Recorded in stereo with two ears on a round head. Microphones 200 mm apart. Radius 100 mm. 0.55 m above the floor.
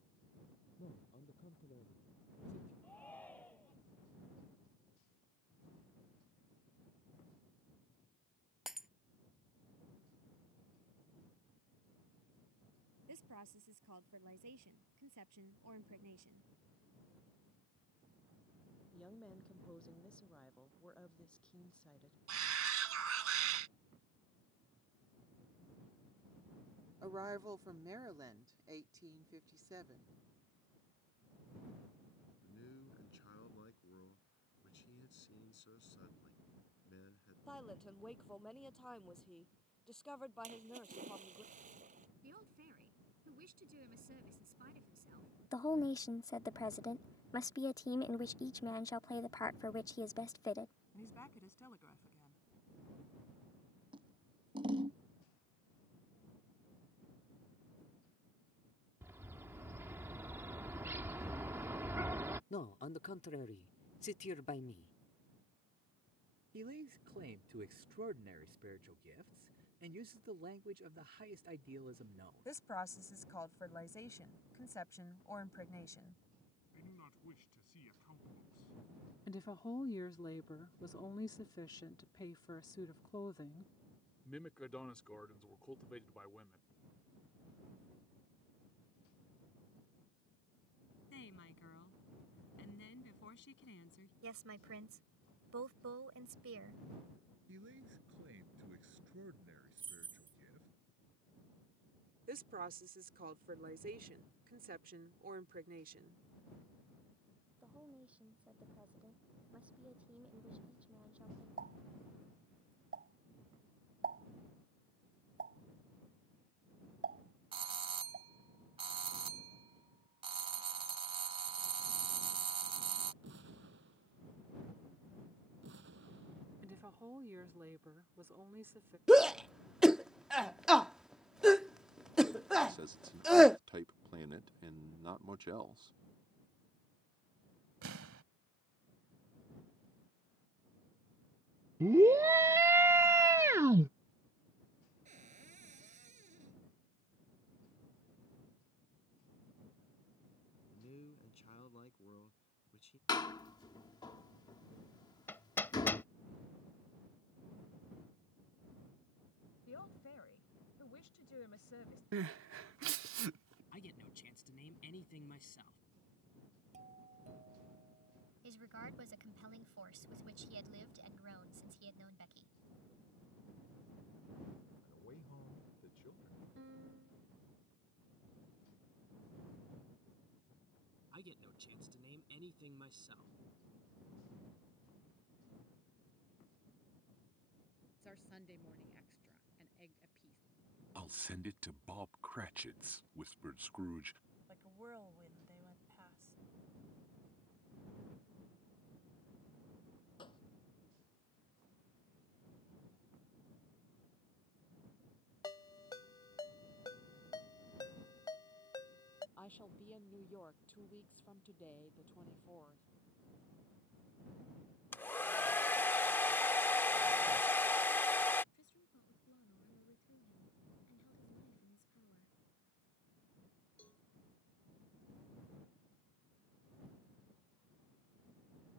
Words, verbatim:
No, on the contrary. This process is called fertilization, conception, or impregnation. Young men composing this arrival were of this keen-sighted. Arrival from Maryland, eighteen fifty-seven. The new and childlike world which he had seen so suddenly, men had... Silent and wakeful many a time was he, discovered by his nurse upon the... The old fairy, who wished to do him a service in spite of himself. The whole nation, said the president, must be a team in which each man shall play the part for which he is best fitted. And he's back at his telegraph again. No, on the contrary, sit here by me. He lays claim to extraordinary spiritual gifts and uses the language of the highest idealism known. This process is called fertilization, conception, or impregnation. I do not wish to see a countenance. And if a whole year's labor was only sufficient to pay for a suit of clothing... Mimic Adonis gardens were cultivated by women. Say, my girl. And then, before she could answer... Yes, my prince. Both bow and spear. He lays claim to extraordinary spiritual gift. This process is called fertilization, conception, or impregnation. The whole nation, said the president, must be a team in which each man shall play. If a whole year's labor was only sufficient... Says it's an Earth-type planet and not much else. New and childlike world which he... The old fairy, who wished to do him a service... I get no chance to name anything myself. His regard was a compelling force with which he had lived and grown since he had known Becky. On the way home, the children... I get no chance to name anything myself. It's our Sunday morning extra. An egg apiece. I'll send it to Bob Cratchit's, whispered Scrooge. Like a whirlwind they went past. I shall be in New York two weeks from today, the twenty-fourth.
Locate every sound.
0.8 s a man speaking: 35° left (ahead or behind)
2.8 s a shout: 5° left (ahead or behind)
8.7 s breaking glass: centre (ahead or behind)
13.1 s a woman speaking: 85° right
18.9 s a woman speaking: 5° left (ahead or behind)
22.3 s a shout: 70° right (ahead or behind)
27.0 s a woman speaking: 15° right (ahead or behind)
32.4 s a man speaking: 55° left (ahead or behind)
37.5 s a woman speaking: 5° left (ahead or behind)
40.4 s a splash: 35° right (ahead or behind)
42.2 s a man speaking: 40° right (ahead or behind)
45.5 s a woman speaking: 15° left (ahead or behind)
50.9 s a woman speaking: 10° left (ahead or behind)
53.9 s scissors: 20° right (ahead or behind)
59.0 s a bird: 10° right (ahead or behind)
62.5 s a man speaking: 35° left (ahead or behind)
66.5 s a man speaking: 40° right (ahead or behind)
72.5 s a woman speaking: 15° left (ahead or behind)
76.7 s a man speaking: 75° left (ahead or behind)
79.3 s a woman speaking: 20° left (ahead or behind)
84.2 s a man speaking: 5° left (ahead or behind)
91.1 s a woman speaking: 55° left (ahead or behind)
94.2 s a woman speaking: 65° right (ahead or behind)
97.5 s a man speaking: 60° right (ahead or behind)
99.8 s keys jangling: 20° right (ahead or behind)
102.3 s a woman speaking: 40° right (ahead or behind)
107.6 s a woman speaking: 5° right (ahead or behind)
111.6 s a pop: 40° right (ahead or behind)
117.5 s a doorbell: 25° right (ahead or behind)
123.2 s an explosion: 55° right (ahead or behind)
126.6 s a woman speaking: 10° right (ahead or behind)
129.1 s a shout: centre (ahead or behind)
132.7 s a man speaking: 20° right (ahead or behind)
137.8 s an explosion: 70° right (ahead or behind)
141.8 s a scream: 10° right (ahead or behind)
145.1 s a cupboard door: 35° right (ahead or behind)
150.7 s a man speaking: 30° left (ahead or behind)
153.1 s a door slam: 20° left (ahead or behind)
155.3 s hammering: 10° left (ahead or behind)
159.7 s a man speaking: 70° left (ahead or behind)
162.1 s crying: 60° right (ahead or behind)
163.7 s a man speaking: 40° left (ahead or behind)
166.7 s a doorbell: 30° right (ahead or behind)
168.4 s a woman speaking: 70° right (ahead or behind)
174.8 s a man speaking: 60° left (ahead or behind)
176.6 s a piano: 50° right (ahead or behind)
181.1 s a man speaking: 20° right (ahead or behind)
188.0 s a woman speaking: centre (ahead or behind)
190.9 s a man speaking: 5° right (ahead or behind)
194.5 s a woman speaking: 10° right (ahead or behind)
200.2 s a gunshot: 25° left (ahead or behind)
205.4 s a ringtone: 20° left (ahead or behind)
209.4 s a woman speaking: 5° left (ahead or behind)
214.9 s a hair dryer: 10° left (ahead or behind)
218.5 s a woman speaking: 75° left (ahead or behind)
223.8 s a cowbell: 5° left (ahead or behind)